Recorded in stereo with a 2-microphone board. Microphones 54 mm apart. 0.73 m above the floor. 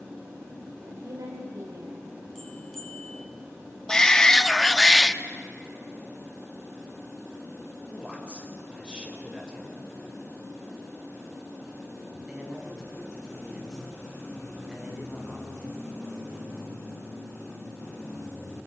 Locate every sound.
0.9 s a woman speaking: 75° right (ahead or behind), 2.5 m
2.4 s a bell: 5° left (ahead or behind), 4 m
3.9 s a shout: 10° left (ahead or behind), 0.8 m
7.9 s a man speaking: 15° right (ahead or behind), 3.5 m
12.3 s a man speaking: 10° right (ahead or behind), 6.5 m